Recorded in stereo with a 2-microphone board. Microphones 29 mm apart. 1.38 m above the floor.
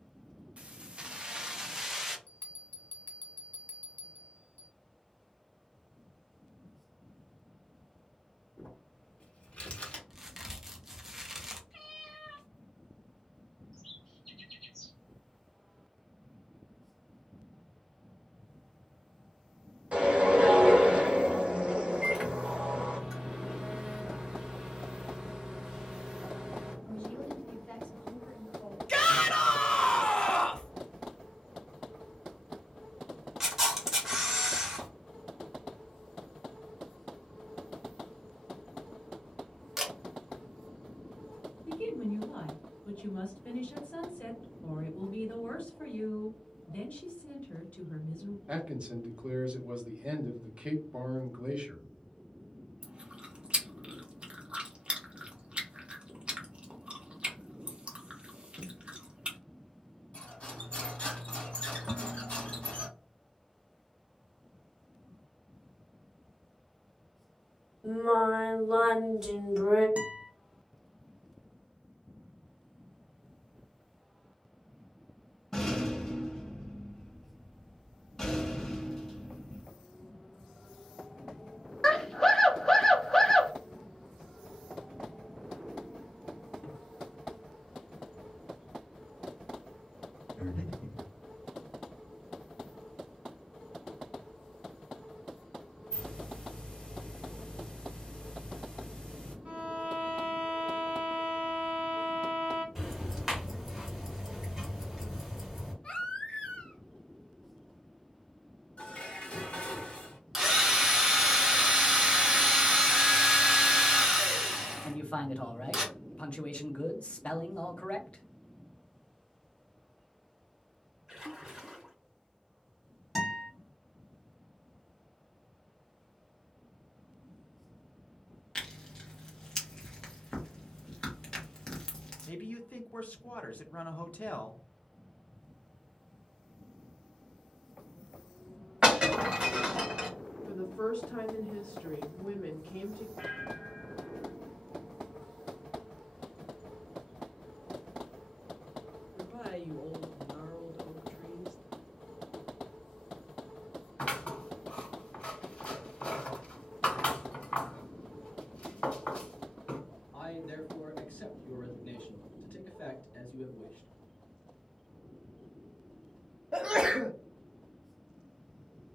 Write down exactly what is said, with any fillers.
When you lie, but you must finish at sunset, or it will be the worse for you. Then she sent her to her miserable... Atkinson declares it was the end of the Cape Barn Glacier. My London Bridge. Find it all right? Punctuation good? Spelling all correct? Maybe you think we're squatters that run a hotel. For the first time in history, women came to... You old gnarled oak trees. I therefore accept your resignation to take effect as you have wished.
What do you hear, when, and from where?
0.6 s keys jangling: 55° right (ahead or behind), 0.6 m; by 2.2 s 10° right (ahead or behind), 0.9 m
2.3 s a bell: 60° left (ahead or behind), 0.9 m
8.6 s crumpling: 60° left (ahead or behind), 1.0 m
10.1 s a crack: 20° right (ahead or behind), 0.6 m
11.7 s a cat meowing: 20° right (ahead or behind), 1.3 m
13.7 s a bird: 15° left (ahead or behind), 0.9 m
19.9 s a whoosh: 50° right (ahead or behind), 1.1 m
22.0 s a microwave: 35° right (ahead or behind), 1.2 m
26.9 s a woman speaking: 45° left (ahead or behind), 1.3 m
28.9 s a shout: 35° left (ahead or behind), 0.6 m
33.4 s a camera shutter: 15° right (ahead or behind), 1.0 m
39.8 s a camera shutter: 15° right (ahead or behind), 0.8 m
41.7 s a woman speaking: 60° left (ahead or behind), 1.1 m
48.5 s a man speaking: 45° right (ahead or behind), 0.8 m
52.8 s chewing: 45° right (ahead or behind), 0.7 m
58.6 s a snare drum: 40° left (ahead or behind), 1.0 m
60.1 s cutlery clinking: 50° left (ahead or behind), 1.5 m
61.9 s dishes clattering: 20° right (ahead or behind), 0.9 m
67.8 s singing: 20° right (ahead or behind), 1.4 m
70.0 s a guitar: 50° right (ahead or behind), 0.6 m
75.5 s a rattle: 20° left (ahead or behind), 0.9 m
81.8 s a scream: 15° left (ahead or behind), 0.7 m
86.6 s a cupboard door: 65° left (ahead or behind), 1.2 m
90.4 s breathing: 50° left (ahead or behind), 0.9 m
95.9 s a hiss: 35° left (ahead or behind), 1.5 m
99.5 s a violin: 50° right (ahead or behind), 0.6 m
102.8 s ticking: 15° right (ahead or behind), 1.4 m
105.8 s a baby crying: 35° left (ahead or behind), 1.1 m
108.8 s dishes clattering: 55° left (ahead or behind), 1.0 m
110.3 s a drill: 15° right (ahead or behind), 1.3 m
114.8 s a man speaking: 50° left (ahead or behind), 0.6 m
121.1 s a splash: 15° right (ahead or behind), 1.6 m
123.2 s a guitar: 5° right (ahead or behind), 1.0 m
128.6 s tearing paper: 20° left (ahead or behind), 0.8 m
132.3 s a man speaking: 65° left (ahead or behind), 0.5 m
138.8 s breaking glass: 35° right (ahead or behind), 1.5 m
140.5 s a woman speaking: 85° left, 0.9 m
143.2 s a bell: 5° right (ahead or behind), 0.8 m
149.2 s a woman speaking: 5° right (ahead or behind), 0.6 m
154.0 s scissors: 60° left (ahead or behind), 1.3 m
160.1 s a man speaking: 80° left, 1.1 m
166.5 s a sneeze: 30° right (ahead or behind), 0.5 m